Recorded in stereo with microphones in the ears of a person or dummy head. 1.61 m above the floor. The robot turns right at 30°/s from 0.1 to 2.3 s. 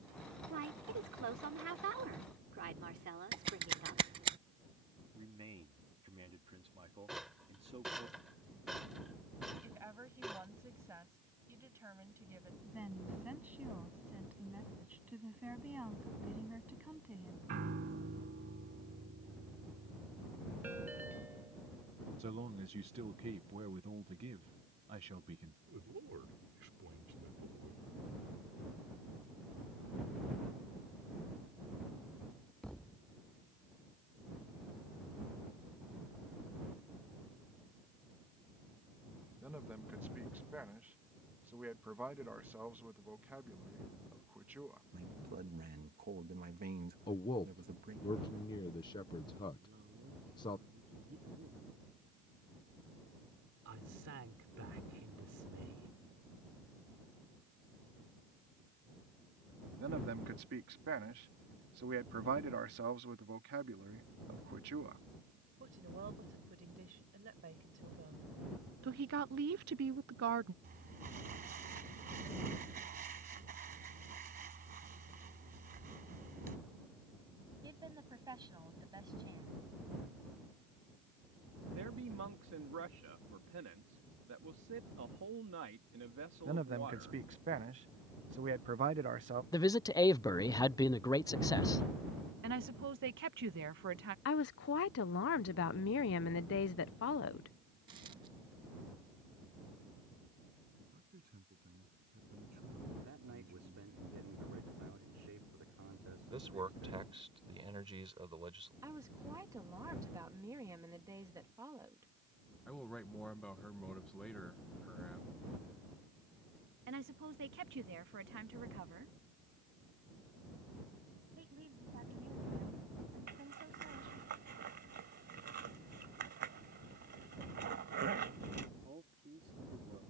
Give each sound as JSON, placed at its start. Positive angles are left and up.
{"t": 0.5, "sound": "a woman speaking", "azimuth_deg": -110}
{"t": 3.3, "sound": "scissors", "side_deg": -30}
{"t": 5.2, "sound": "a man speaking", "side_deg": -25}
{"t": 7.1, "sound": "a rattle", "side_deg": 0}
{"t": 9.6, "sound": "a woman speaking", "side_deg": -10}
{"t": 12.6, "sound": "a woman speaking", "side_deg": -5}
{"t": 17.5, "sound": "a piano", "side_deg": -50}
{"t": 20.6, "sound": "a ringtone", "side_deg": -10}
{"t": 22.2, "sound": "a man speaking", "side_deg": -35}
{"t": 25.7, "sound": "a man speaking", "side_deg": -80}
{"t": 32.6, "sound": "a thud", "side_deg": 5}
{"t": 39.4, "sound": "a man speaking", "side_deg": -10}
{"t": 44.9, "sound": "a man speaking", "side_deg": -45}
{"t": 47.1, "sound": "a man speaking", "side_deg": 25}
{"t": 49.6, "sound": "a man speaking", "side_deg": -45}
{"t": 53.6, "sound": "a man speaking", "side_deg": -80}
{"t": 59.8, "sound": "a man speaking", "side_deg": -65}
{"t": 65.6, "sound": "a woman speaking", "side_deg": -50}
{"t": 68.8, "sound": "a woman speaking", "side_deg": -60}
{"t": 70.6, "sound": "crumpling", "side_deg": -50}
{"t": 77.6, "sound": "a woman speaking", "side_deg": -20}
{"t": 81.7, "sound": "a man speaking", "side_deg": -80}
{"t": 86.5, "sound": "a man speaking", "side_deg": -40}
{"t": 89.5, "sound": "a man speaking", "side_deg": 15}
{"t": 92.4, "sound": "a woman speaking", "side_deg": -65}
{"t": 94.2, "sound": "a woman speaking", "side_deg": 65}
{"t": 97.9, "sound": "a dropped coin", "side_deg": -25}
{"t": 100.9, "sound": "a man speaking", "side_deg": -45}
{"t": 103.0, "sound": "a man speaking", "side_deg": -80}
{"t": 106.3, "sound": "a man speaking", "side_deg": -25}
{"t": 108.8, "sound": "a woman speaking", "side_deg": -15}
{"t": 112.7, "sound": "a man speaking", "side_deg": 0}
{"t": 116.9, "sound": "a woman speaking", "side_deg": -70}
{"t": 121.4, "sound": "a woman speaking", "side_deg": -45}
{"t": 123.3, "sound": "a zipper", "side_deg": -55}
{"t": 128.8, "sound": "a man speaking", "side_deg": -35}